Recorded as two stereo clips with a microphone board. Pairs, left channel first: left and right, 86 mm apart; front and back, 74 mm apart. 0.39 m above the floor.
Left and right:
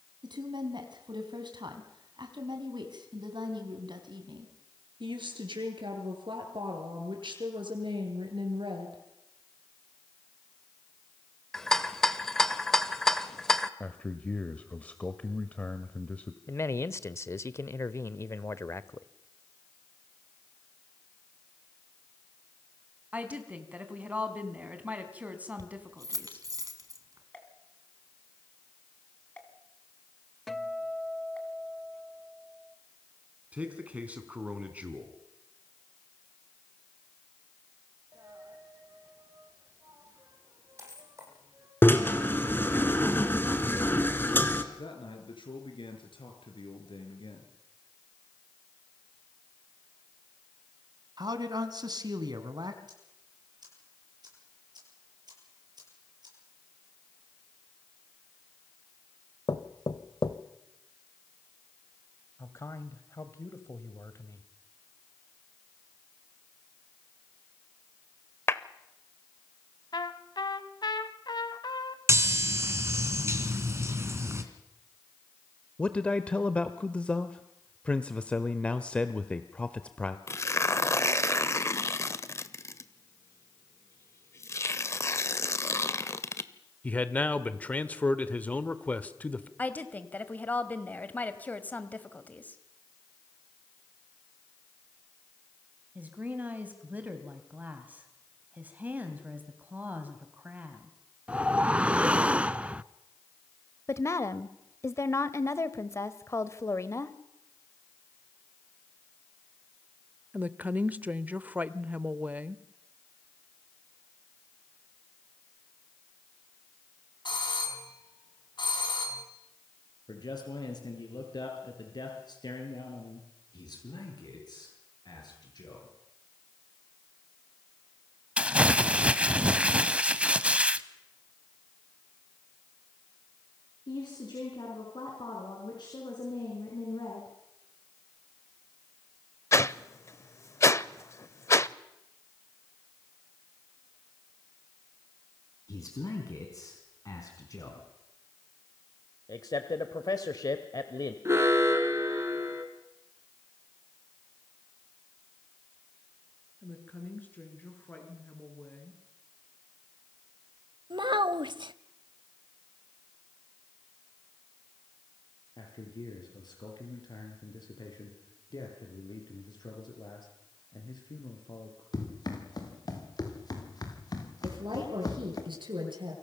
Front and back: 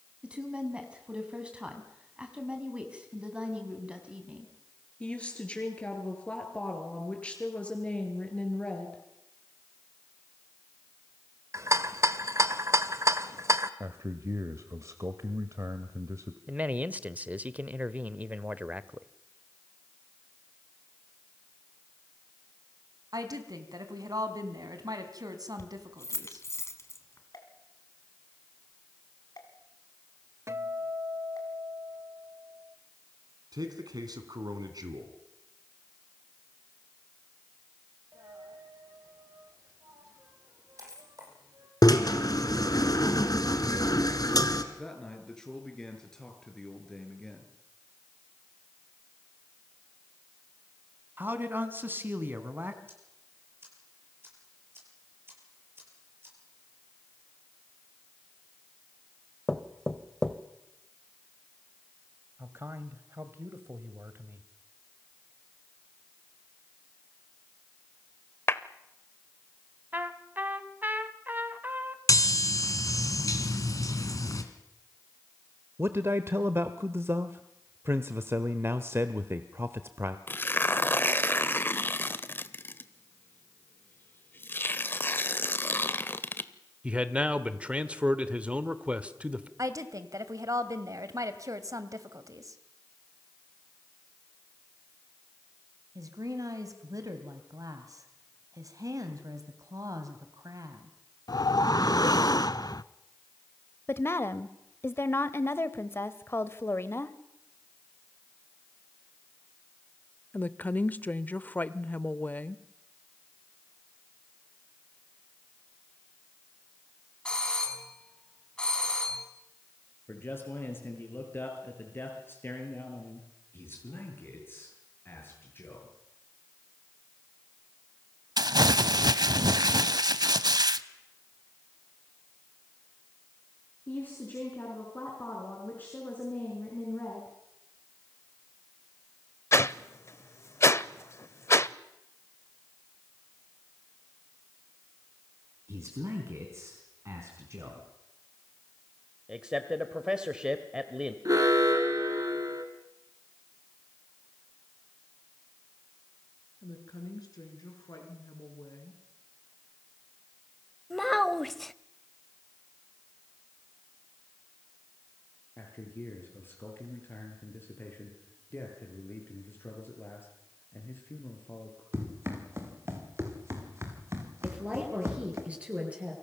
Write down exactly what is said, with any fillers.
The two men met for the first time after many weeks in the dining room that evening. He used to drink out of a flat bottle on which there was a name written in red. After years of skulking retirement and discipline. In many instances, he can intervene even more directly. I did think that if we had all been there, it might have cured some difficulties. Take the case of Corona Jewel. That night, the troll began to talk to the old dame again. How did Aunt Cecilia relax? How kind, how beautiful you are to me. What did I tell about Kutuzov? Prince Vasily now said with a prophet's pride. He had now been transferred at his own request to the... I did think that if we had all been there, it might have cured some difficulties. His green eyes glittered like glass. His hands were as the claws of a crab. But madam, is there not another princess called Florina? And the cunning stranger frightened him away. For just one instant, he looked up at the death staring down on him. His blankets? Asked Joe. He used to drink out of a flat bottle on which there was a name written in red. His blankets? Asked Joe. Accepted a professorship at Lille. And the cunning stranger frightened him away. Mouse! After years of skulking retirement and dissipation, death had relieved him of his troubles at last, and his funeral followed. If light or heat is too intense,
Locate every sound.
0.2 s a woman speaking: 105° right, 3.5 m
5.0 s a woman speaking: 75° right, 5.5 m
11.5 s a rattle: 175° left, 1.1 m
13.8 s a man speaking: 160° left, 1.3 m
16.5 s a man speaking: 125° left, 1.0 m
23.1 s a woman speaking: 160° right, 3.5 m
25.6 s keys jangling: 50° right, 2 m
27.3 s a pop: 15° left, 3.5 m
30.5 s a guitar: 175° left, 1.1 m
33.5 s a man speaking: 165° right, 3 m
38.1 s a dropped coin: 145° right, 6.5 m
41.8 s a drill: 25° left, 1.9 m
44.8 s a man speaking: 80° left, 5.5 m
51.2 s a man speaking: 120° right, 3 m
52.9 s ticking: 125° right, 8.5 m
59.5 s knocking: 80° left, 1.4 m
62.4 s a man speaking: 135° left, 2.5 m
68.5 s a clap: 40° left, 1.0 m
69.9 s a trumpet: 120° left, 1.5 m
72.1 s a chime: 35° right, 2.5 m
75.8 s a man speaking: 160° left, 1.1 m
80.3 s tearing paper: 50° left, 1.1 m
86.8 s a man speaking: 135° left, 1.3 m
89.6 s a woman speaking: 155° left, 2.0 m
96.0 s a woman speaking: 155° right, 2.5 m
101.3 s a whoosh: 15° right, 0.6 m
103.9 s a woman speaking: 45° left, 1.4 m
110.3 s a woman speaking: 40° right, 1.0 m
117.2 s a doorbell: 75° left, 4 m
120.1 s a man speaking: 55° left, 5.5 m
123.5 s a man speaking: 55° left, 8 m
128.4 s crumpling: 165° right, 0.8 m
133.9 s a woman speaking: 60° left, 6 m
139.5 s a whoosh: 40° left, 0.6 m
145.7 s a man speaking: 135° left, 3.5 m
149.3 s a man speaking: 105° left, 1.5 m
151.2 s an alarm: 145° right, 3.5 m
156.6 s a woman speaking: 20° left, 6 m
160.9 s a child speaking: 90° right, 0.9 m
165.6 s a man speaking: 60° left, 7 m
171.9 s running footsteps: 125° left, 5.5 m; by 175.4 s 135° left, 3.5 m
174.4 s a woman speaking: 110° right, 8.5 m